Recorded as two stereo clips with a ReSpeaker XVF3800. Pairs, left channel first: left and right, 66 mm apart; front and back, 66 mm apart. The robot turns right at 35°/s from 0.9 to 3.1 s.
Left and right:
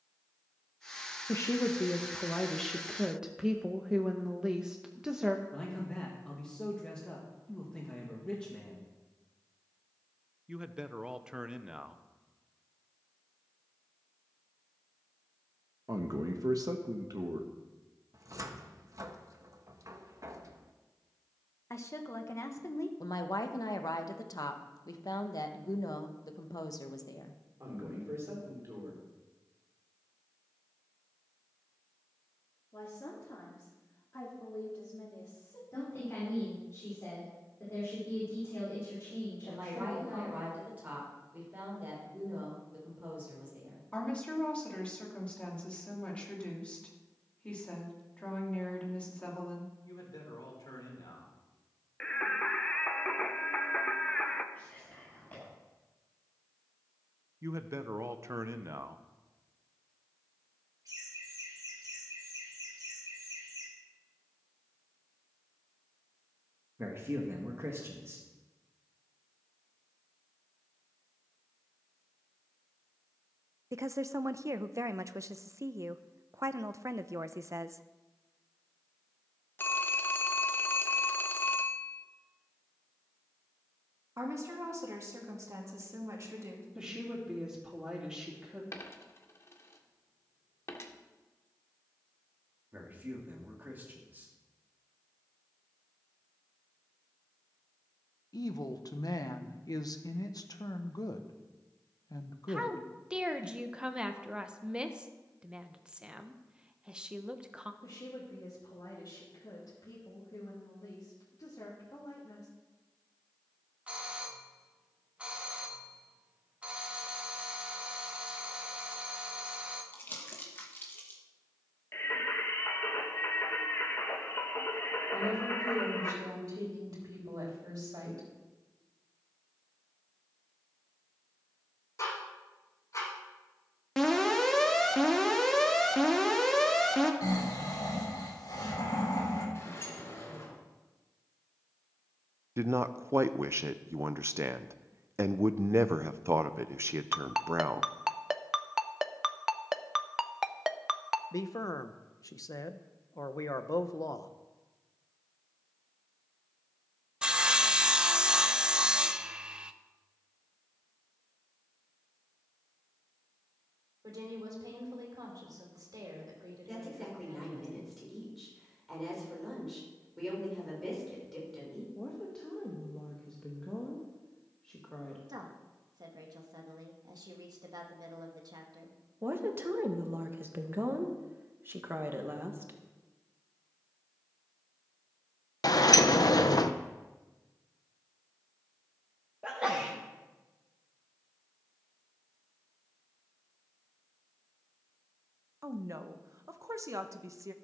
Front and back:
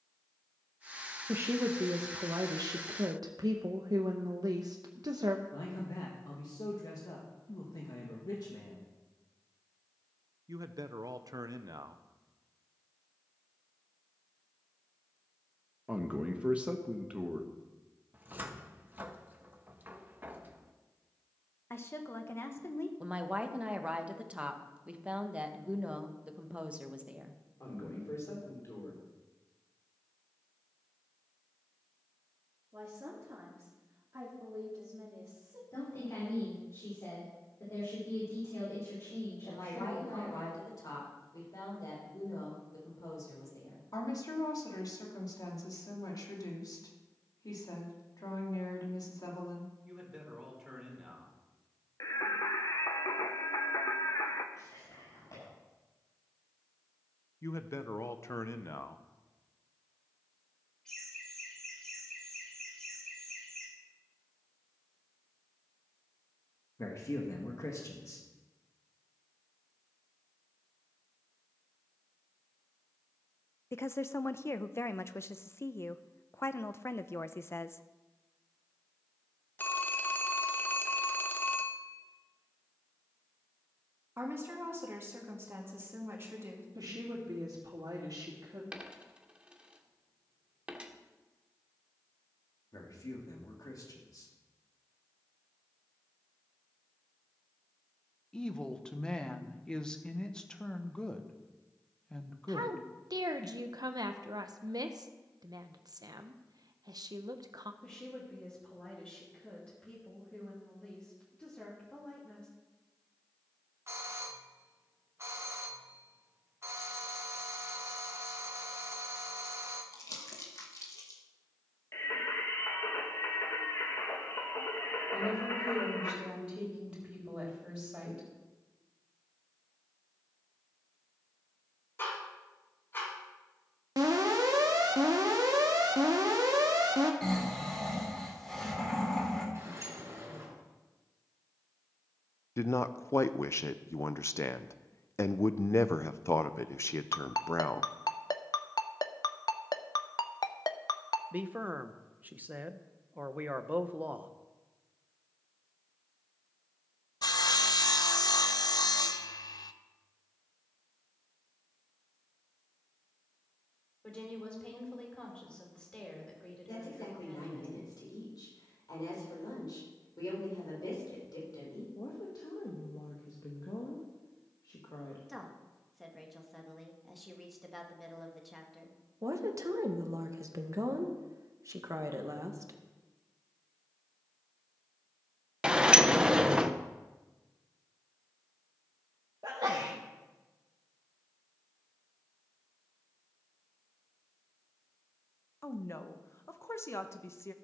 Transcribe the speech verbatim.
Well, she would be as polite as she could to people who, in the least, deserve. When I come back, I'll be so dressed up, you will think I am a rich man. You had better all turn in now. I'm going for a cycling tour. I shook like an aspen leaf. When my wife and I arrived at the top, we found that Gounod, the composer, was there. I'm going for a cycling tour. Why, sometimes I've believed as many as six. Don't think I mean, she said, that there should be a detailed interchange When of my wife triple and I comma. arrived at the top, we found that Gounod, the composer, was there. Are Mister Rossiter's circumstances so much reduced? He said, drawing nearer to Missus Evelyn. You had better all turn in now. You had better all turn in now. Very few of them were Christians. Because there's someone here who very much wishes to see you. Quite an old friend of yours, he says. Are Mister Rossiter's circumstances so much reduced? Well, she would be as polite as she could. Very few of them were Christians. Evil to man is in its turn good, and good. How dared you come after us, miss? Demanded Sam, as she looked con- Well, she would be as polite as she could to people who, in the least, deserved politeness. I never could understand taking to people at first sight. Did not quite wish it, you understand, and would never have thought of it if she had turned brown. Be firm, she said, or we are both law. Virginia was painfully conscious of the stare that greeted her That's and her exactly nine companions. minutes to each. And as for lunch, we only have a biscuit dipped in e- What a time the lark has been gone, she cried. Stop, said Rachel suddenly, as she reached about the middle of the chapter. What a time the lark has been gone, she cried at last. Oh, no. Of course he ought to be serious.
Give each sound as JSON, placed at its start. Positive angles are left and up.
{"t": 1.3, "sound": "a woman speaking", "azimuth_deg": 130, "distance_m": 0.8}
{"t": 5.5, "sound": "a man speaking", "azimuth_deg": 15, "distance_m": 1.8}
{"t": 10.5, "sound": "a man speaking", "azimuth_deg": -165, "distance_m": 0.7}
{"t": 15.9, "sound": "a man speaking", "azimuth_deg": -110, "distance_m": 1.0}
{"t": 18.1, "sound": "a cupboard door", "azimuth_deg": -120, "distance_m": 1.0}
{"t": 21.7, "sound": "a woman speaking", "azimuth_deg": 50, "distance_m": 1.3}
{"t": 23.0, "sound": "a woman speaking", "azimuth_deg": 110, "distance_m": 1.1}
{"t": 27.6, "sound": "a man speaking", "azimuth_deg": -45, "distance_m": 3.5}
{"t": 32.7, "sound": "a woman speaking", "azimuth_deg": 135, "distance_m": 2.5}
{"t": 35.7, "sound": "a woman speaking", "azimuth_deg": 35, "distance_m": 5.0}
{"t": 39.5, "sound": "a woman speaking", "azimuth_deg": -25, "distance_m": 4.5}
{"t": 43.9, "sound": "a woman speaking", "azimuth_deg": 20, "distance_m": 2.5}
{"t": 49.9, "sound": "a man speaking", "azimuth_deg": 100, "distance_m": 3.5}
{"t": 52.0, "sound": "singing", "azimuth_deg": 15, "distance_m": 1.0}
{"t": 54.5, "sound": "whispering", "azimuth_deg": 25, "distance_m": 7.5}
{"t": 57.4, "sound": "a man speaking", "azimuth_deg": -45, "distance_m": 0.7}
{"t": 60.9, "sound": "laughter", "azimuth_deg": -80, "distance_m": 3.0}
{"t": 66.8, "sound": "a man speaking", "azimuth_deg": -40, "distance_m": 1.5}
{"t": 73.7, "sound": "a woman speaking", "azimuth_deg": -50, "distance_m": 0.5}
{"t": 79.6, "sound": "a phone ringing", "azimuth_deg": 45, "distance_m": 0.6}
{"t": 84.2, "sound": "a woman speaking", "azimuth_deg": -130, "distance_m": 2.5}
{"t": 86.8, "sound": "a woman speaking", "azimuth_deg": -165, "distance_m": 2.5}
{"t": 88.7, "sound": "a dropped coin", "azimuth_deg": 110, "distance_m": 1.2}
{"t": 92.7, "sound": "a man speaking", "azimuth_deg": -30, "distance_m": 3.0}
{"t": 98.3, "sound": "a woman speaking", "azimuth_deg": 75, "distance_m": 1.1}
{"t": 102.5, "sound": "a woman speaking", "azimuth_deg": -165, "distance_m": 0.9}
{"t": 107.8, "sound": "a woman speaking", "azimuth_deg": 75, "distance_m": 3.0}
{"t": 113.9, "sound": "a doorbell", "azimuth_deg": -150, "distance_m": 1.3}
{"t": 119.9, "sound": "crumpling", "azimuth_deg": 35, "distance_m": 2.0}
{"t": 121.9, "sound": "singing", "azimuth_deg": 40, "distance_m": 1.8}
{"t": 125.1, "sound": "a woman speaking", "azimuth_deg": -110, "distance_m": 3.5}
{"t": 132.0, "sound": "ticking", "azimuth_deg": 55, "distance_m": 5.0}
{"t": 134.0, "sound": "an alarm", "azimuth_deg": 175, "distance_m": 1.4}
{"t": 137.2, "sound": "snoring", "azimuth_deg": 85, "distance_m": 3.5}
{"t": 139.6, "sound": "a sliding door", "azimuth_deg": 135, "distance_m": 4.0}
{"t": 142.6, "sound": "a man speaking", "azimuth_deg": -45, "distance_m": 0.5}
{"t": 147.1, "sound": "a ringtone", "azimuth_deg": -5, "distance_m": 0.6}
{"t": 151.3, "sound": "a man speaking", "azimuth_deg": 115, "distance_m": 0.7}
{"t": 157.2, "sound": "sawing", "azimuth_deg": -10, "distance_m": 0.6}
{"t": 164.0, "sound": "a woman speaking", "azimuth_deg": -75, "distance_m": 3.5}
{"t": 166.7, "sound": "a woman speaking", "azimuth_deg": 0, "distance_m": 6.0}
{"t": 171.9, "sound": "a woman speaking", "azimuth_deg": 15, "distance_m": 1.8}
{"t": 175.3, "sound": "a woman speaking", "azimuth_deg": -90, "distance_m": 1.7}
{"t": 179.2, "sound": "a woman speaking", "azimuth_deg": -140, "distance_m": 1.4}
{"t": 185.6, "sound": "a sliding door", "azimuth_deg": 105, "distance_m": 0.7}
{"t": 189.4, "sound": "a sneeze", "azimuth_deg": -160, "distance_m": 1.8}
{"t": 195.6, "sound": "a woman speaking", "azimuth_deg": -50, "distance_m": 0.9}